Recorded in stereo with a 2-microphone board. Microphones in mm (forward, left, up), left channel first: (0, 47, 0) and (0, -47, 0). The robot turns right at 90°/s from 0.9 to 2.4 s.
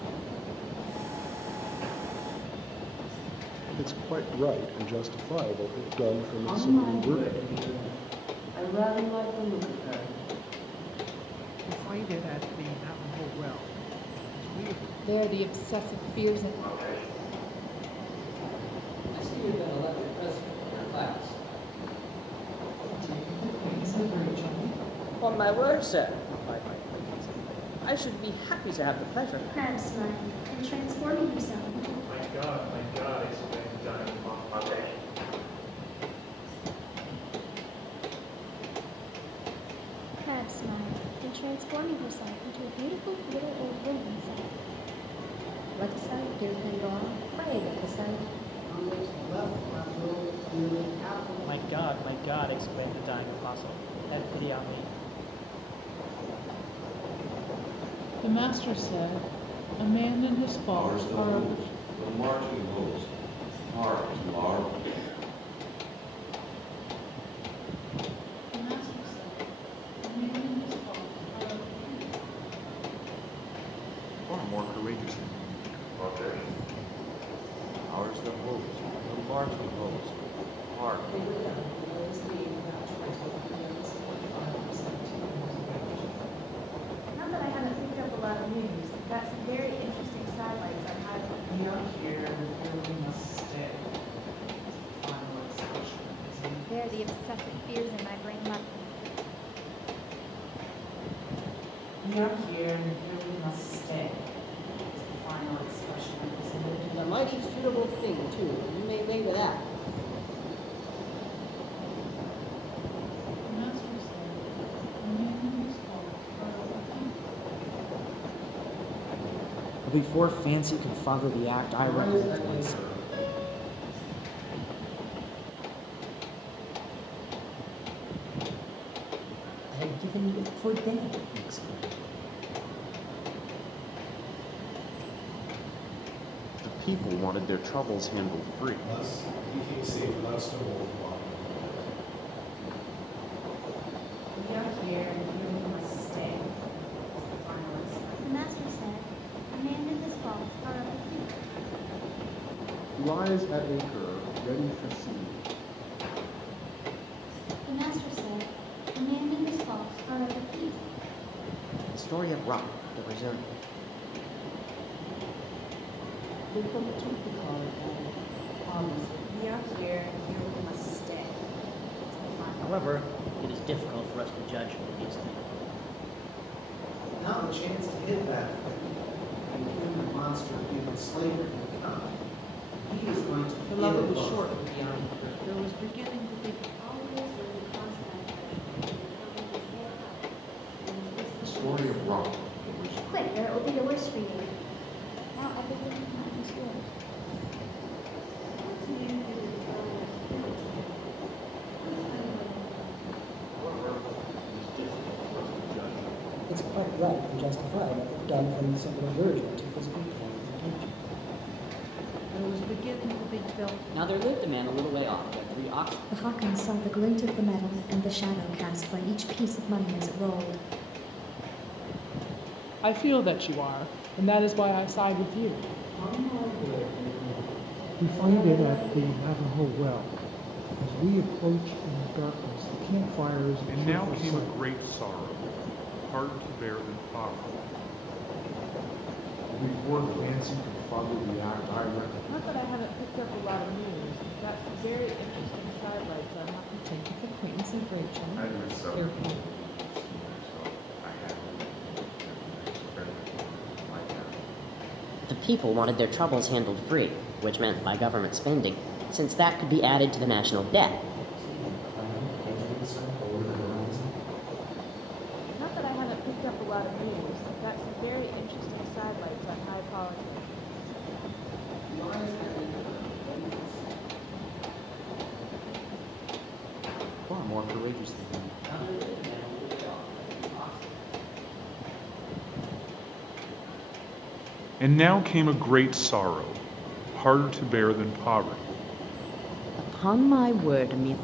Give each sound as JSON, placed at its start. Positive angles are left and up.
{"t": 3.8, "sound": "a man speaking", "side_deg": -10, "distance_m": 0.7}
{"t": 6.2, "sound": "a woman speaking", "side_deg": 10, "distance_m": 2.5}
{"t": 11.7, "sound": "a man speaking", "side_deg": -15, "distance_m": 0.8}
{"t": 15.0, "sound": "a woman speaking", "side_deg": 65, "distance_m": 0.7}
{"t": 16.6, "sound": "a man speaking", "side_deg": 70, "distance_m": 6.5}
{"t": 19.1, "sound": "a man speaking", "side_deg": 90, "distance_m": 4.0}
{"t": 22.9, "sound": "a woman speaking", "side_deg": 90, "distance_m": 3.5}
{"t": 25.2, "sound": "a man speaking", "side_deg": 50, "distance_m": 0.8}
{"t": 29.5, "sound": "a woman speaking", "side_deg": -5, "distance_m": 3.5}
{"t": 32.0, "sound": "a man speaking", "side_deg": -25, "distance_m": 5.5}
{"t": 34.5, "sound": "a man speaking", "side_deg": -40, "distance_m": 1.9}
{"t": 40.2, "sound": "a woman speaking", "side_deg": -65, "distance_m": 0.8}
{"t": 45.8, "sound": "a woman speaking", "side_deg": -40, "distance_m": 1.7}
{"t": 48.7, "sound": "a man speaking", "side_deg": -5, "distance_m": 3.5}
{"t": 51.5, "sound": "a man speaking", "side_deg": 55, "distance_m": 0.9}
{"t": 58.2, "sound": "a woman speaking", "side_deg": 80, "distance_m": 1.0}
{"t": 60.7, "sound": "a man speaking", "side_deg": -85, "distance_m": 3.0}
{"t": 64.8, "sound": "a cough", "side_deg": 45, "distance_m": 4.0}
{"t": 68.5, "sound": "a woman speaking", "side_deg": 60, "distance_m": 3.5}
{"t": 74.3, "sound": "a man speaking", "side_deg": 5, "distance_m": 1.2}
{"t": 76.0, "sound": "a man speaking", "side_deg": -20, "distance_m": 4.5}
{"t": 77.9, "sound": "a man speaking", "side_deg": -50, "distance_m": 1.3}
{"t": 81.1, "sound": "a woman speaking", "side_deg": 85, "distance_m": 4.5}
{"t": 87.2, "sound": "a woman speaking", "side_deg": -35, "distance_m": 2.5}
{"t": 91.4, "sound": "a woman speaking", "side_deg": -85, "distance_m": 5.0}
{"t": 96.7, "sound": "a woman speaking", "side_deg": 15, "distance_m": 0.6}
{"t": 102.0, "sound": "a woman speaking", "side_deg": 60, "distance_m": 6.5}
{"t": 106.9, "sound": "a man speaking", "side_deg": 75, "distance_m": 1.3}
{"t": 113.4, "sound": "a woman speaking", "side_deg": 65, "distance_m": 2.0}
{"t": 119.9, "sound": "a man speaking", "side_deg": 70, "distance_m": 0.6}
{"t": 121.8, "sound": "a man speaking", "side_deg": 60, "distance_m": 6.5}
{"t": 123.1, "sound": "a piano", "side_deg": -50, "distance_m": 2.5}
{"t": 129.7, "sound": "a man speaking", "side_deg": -45, "distance_m": 1.5}
{"t": 136.6, "sound": "a man speaking", "side_deg": 45, "distance_m": 0.6}
{"t": 138.8, "sound": "a man speaking", "side_deg": 75, "distance_m": 5.5}
{"t": 144.3, "sound": "a woman speaking", "side_deg": -45, "distance_m": 5.0}
{"t": 148.2, "sound": "a woman speaking", "side_deg": -20, "distance_m": 1.4}
{"t": 153.0, "sound": "a man speaking", "side_deg": 30, "distance_m": 0.8}
{"t": 157.7, "sound": "a woman speaking", "side_deg": -60, "distance_m": 2.0}
{"t": 161.9, "sound": "a man speaking", "side_deg": 45, "distance_m": 0.8}
{"t": 166.5, "sound": "a woman speaking", "side_deg": 65, "distance_m": 1.7}
{"t": 169.3, "sound": "a woman speaking", "side_deg": -35, "distance_m": 2.5}
{"t": 172.6, "sound": "a man speaking", "side_deg": -5, "distance_m": 0.9}
{"t": 177.2, "sound": "a man speaking", "side_deg": 80, "distance_m": 4.0}
{"t": 183.7, "sound": "a woman speaking", "side_deg": 70, "distance_m": 1.8}
{"t": 185.4, "sound": "a man speaking", "side_deg": -10, "distance_m": 1.9}
{"t": 186.8, "sound": "a woman speaking", "side_deg": -15, "distance_m": 3.5}
{"t": 191.4, "sound": "a man speaking", "side_deg": -80, "distance_m": 1.9}
{"t": 193.1, "sound": "a woman speaking", "side_deg": 35, "distance_m": 2.5}
{"t": 195.3, "sound": "a woman speaking", "side_deg": 60, "distance_m": 1.2}
{"t": 198.6, "sound": "a woman speaking", "side_deg": 60, "distance_m": 6.5}
{"t": 203.5, "sound": "a man speaking", "side_deg": -45, "distance_m": 2.5}
{"t": 206.5, "sound": "a man speaking", "side_deg": -80, "distance_m": 1.4}
{"t": 212.3, "sound": "a man speaking", "side_deg": -5, "distance_m": 0.9}
{"t": 213.9, "sound": "a man speaking", "side_deg": -65, "distance_m": 0.9}
{"t": 216.1, "sound": "a woman speaking", "side_deg": 0, "distance_m": 1.5}
{"t": 222.8, "sound": "a woman speaking", "side_deg": 75, "distance_m": 0.6}
{"t": 225.7, "sound": "a woman speaking", "side_deg": 55, "distance_m": 5.5}
{"t": 228.0, "sound": "a man speaking", "side_deg": -70, "distance_m": 0.6}
{"t": 233.7, "sound": "a man speaking", "side_deg": 20, "distance_m": 0.9}
{"t": 239.5, "sound": "a man speaking", "side_deg": 60, "distance_m": 1.2}
{"t": 242.3, "sound": "a woman speaking", "side_deg": 60, "distance_m": 0.8}
{"t": 246.7, "sound": "a woman speaking", "side_deg": -80, "distance_m": 0.9}
{"t": 248.4, "sound": "a man speaking", "side_deg": 25, "distance_m": 3.0}
{"t": 255.2, "sound": "a man speaking", "side_deg": -50, "distance_m": 0.7}
{"t": 261.4, "sound": "a man speaking", "side_deg": -45, "distance_m": 4.0}
{"t": 265.6, "sound": "a woman speaking", "side_deg": 50, "distance_m": 0.7}
{"t": 271.9, "sound": "a man speaking", "side_deg": 75, "distance_m": 2.5}
{"t": 277.3, "sound": "a man speaking", "side_deg": -65, "distance_m": 0.8}
{"t": 278.6, "sound": "a man speaking", "side_deg": -75, "distance_m": 4.5}
{"t": 284.8, "sound": "a man speaking", "side_deg": -10, "distance_m": 0.5}
{"t": 289.8, "sound": "a woman speaking", "side_deg": 0, "distance_m": 0.6}